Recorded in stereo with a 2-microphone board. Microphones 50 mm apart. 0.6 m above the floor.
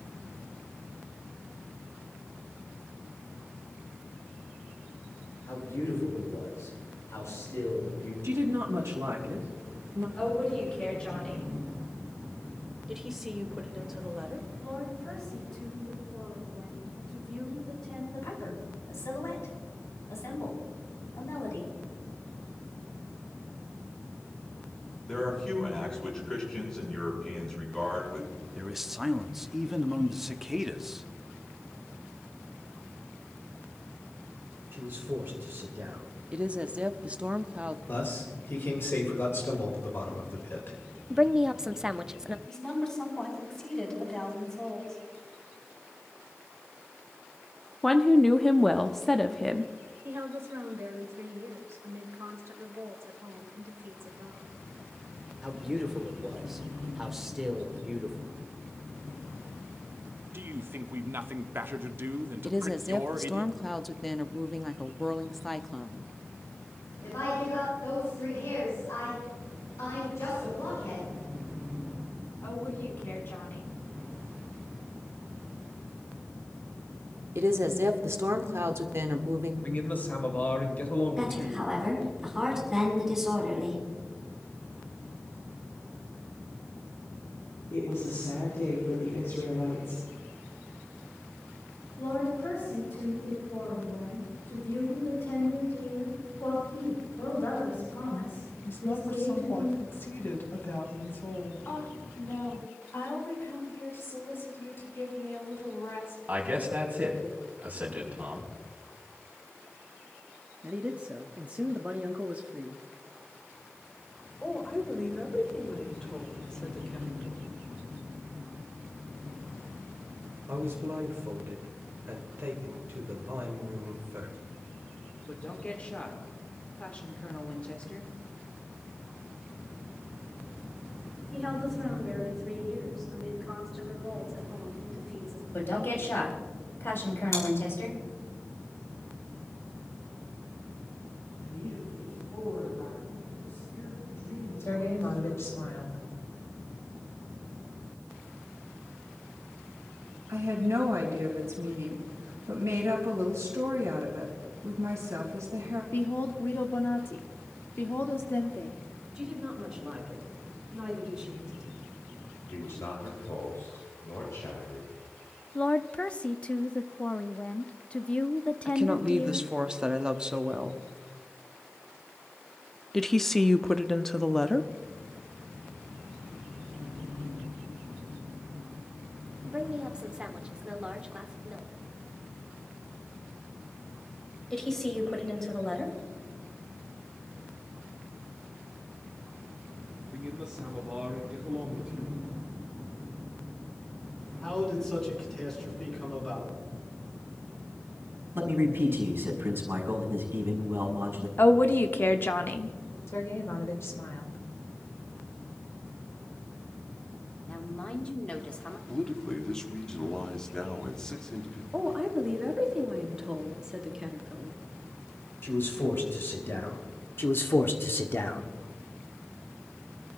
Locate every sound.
5.5 s a man speaking: 80° left, 7 m
8.2 s a woman speaking: 65° right (ahead or behind), 3 m
10.2 s a woman speaking: 25° left (ahead or behind), 8 m
12.9 s a woman speaking: 5° right (ahead or behind), 2 m
14.6 s a woman speaking: 10° left (ahead or behind), 7 m
18.1 s a woman speaking: 75° left (ahead or behind), 5 m
25.1 s a man speaking: 15° left (ahead or behind), 6 m
28.6 s a man speaking: 5° right (ahead or behind), 0.8 m
34.7 s a man speaking: 50° right (ahead or behind), 2.5 m
36.3 s a woman speaking: 25° right (ahead or behind), 0.7 m
37.9 s a man speaking: 55° left (ahead or behind), 3 m
41.1 s a woman speaking: 10° right (ahead or behind), 0.5 m
42.5 s a woman speaking: 10° left (ahead or behind), 4 m
47.8 s a woman speaking: 5° left (ahead or behind), 0.6 m
50.0 s a woman speaking: 60° right (ahead or behind), 2.5 m
55.4 s a man speaking: 5° right (ahead or behind), 1.8 m
60.3 s a man speaking: 45° right (ahead or behind), 1.0 m
62.4 s a woman speaking: centre (ahead or behind), 0.6 m
67.0 s a woman speaking: 80° left, 7.5 m
72.4 s a woman speaking: 55° left (ahead or behind), 5 m
77.3 s a woman speaking: 60° right (ahead or behind), 1.4 m
79.6 s a man speaking: 35° left (ahead or behind), 2.5 m
81.2 s a woman speaking: 5° right (ahead or behind), 5 m
87.7 s a woman speaking: 60° left (ahead or behind), 6.5 m
92.0 s a woman speaking: 75° left (ahead or behind), 7 m
98.6 s a woman speaking: 45° left (ahead or behind), 3.5 m
101.7 s a woman speaking: 55° left (ahead or behind), 7.5 m
106.3 s a man speaking: 30° right (ahead or behind), 4 m
110.6 s a man speaking: 30° right (ahead or behind), 0.8 m
114.4 s a woman speaking: 15° left (ahead or behind), 2.5 m
120.5 s a man speaking: 55° right (ahead or behind), 2 m
125.3 s a woman speaking: 30° left (ahead or behind), 1.7 m
131.3 s a woman speaking: 10° left (ahead or behind), 7 m
135.5 s a woman speaking: 55° left (ahead or behind), 4 m
137.3 s chewing: 75° left (ahead or behind), 4 m
141.4 s a man speaking: 75° left (ahead or behind), 7 m
144.6 s a woman speaking: 65° left (ahead or behind), 3.5 m
150.3 s a woman speaking: 75° right (ahead or behind), 3 m
155.9 s a woman speaking: 50° left (ahead or behind), 0.9 m
159.2 s a woman speaking: 10° right (ahead or behind), 6.5 m
162.5 s a man speaking: 70° left (ahead or behind), 3 m
165.6 s a woman speaking: 25° left (ahead or behind), 0.6 m
168.7 s a woman speaking: 15° right (ahead or behind), 0.9 m
172.9 s a woman speaking: 10° left (ahead or behind), 0.6 m
179.5 s a woman speaking: 20° right (ahead or behind), 1.6 m
184.5 s a woman speaking: 10° left (ahead or behind), 2.5 m
190.1 s a man speaking: 15° right (ahead or behind), 1.4 m
194.4 s a man speaking: 15° left (ahead or behind), 6 m
198.3 s a man speaking: 55° right (ahead or behind), 4.5 m
201.4 s a woman speaking: 45° left (ahead or behind), 1.0 m
203.1 s a woman speaking: 65° left (ahead or behind), 2 m
207.4 s a woman speaking: 20° left (ahead or behind), 1.5 m
208.9 s a man speaking: 15° left (ahead or behind), 1.5 m
211.7 s a woman speaking: 10° right (ahead or behind), 1.3 m
215.4 s a man speaking: 55° left (ahead or behind), 2.5 m
217.2 s a man speaking: 50° left (ahead or behind), 1.4 m